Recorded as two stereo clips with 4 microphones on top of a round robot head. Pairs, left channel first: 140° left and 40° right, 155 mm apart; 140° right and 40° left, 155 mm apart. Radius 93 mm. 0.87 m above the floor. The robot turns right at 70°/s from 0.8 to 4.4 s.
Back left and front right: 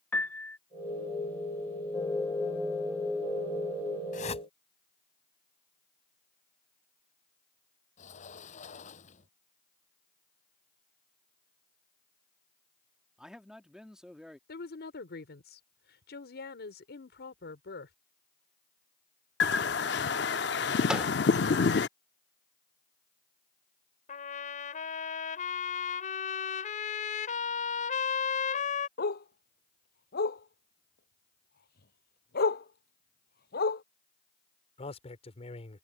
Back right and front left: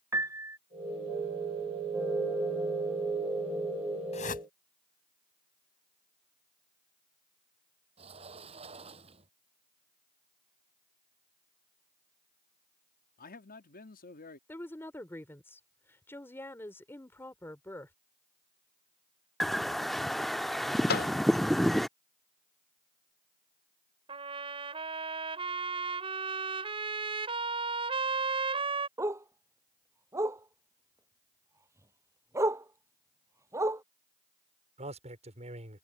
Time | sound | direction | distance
0.1 | a piano | 75° left | ?
4.1 | a whoosh | 175° left | ?
8.0 | a sliding door | 95° left | ?
13.2 | a man speaking | 130° right | ?
14.5 | a woman speaking | 145° left | ?
19.4 | a bird | 135° left | ?
20.9 | a microwave | 125° right | ?
24.1 | a trumpet | 100° left | ?
29.0 | a dog barking | 115° left | ?
34.8 | a man speaking | 90° left | ?